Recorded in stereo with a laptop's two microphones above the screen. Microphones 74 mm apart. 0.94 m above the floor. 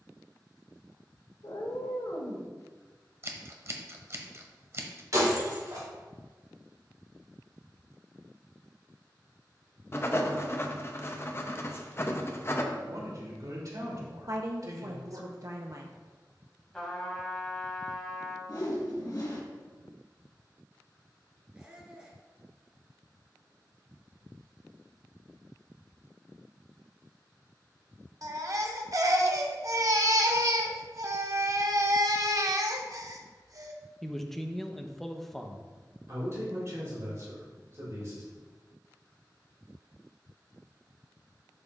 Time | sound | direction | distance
1.4 | a cat meowing | 70° left (ahead or behind) | 1.3 m
3.2 | scissors | 40° right (ahead or behind) | 0.9 m
5.1 | breaking glass | 55° right (ahead or behind) | 2.5 m
9.9 | writing | 35° left (ahead or behind) | 0.6 m
12.7 | a man speaking | 50° right (ahead or behind) | 2.5 m
14.3 | a woman speaking | 45° right (ahead or behind) | 0.7 m
16.7 | a trumpet | 5° left (ahead or behind) | 2.5 m
18.5 | a whoosh | 55° left (ahead or behind) | 3 m
21.5 | a squeak | 15° right (ahead or behind) | 2.5 m
28.2 | a baby crying | 50° right (ahead or behind) | 0.7 m
34.0 | a man speaking | 5° left (ahead or behind) | 0.7 m
36.1 | a man speaking | 40° right (ahead or behind) | 3 m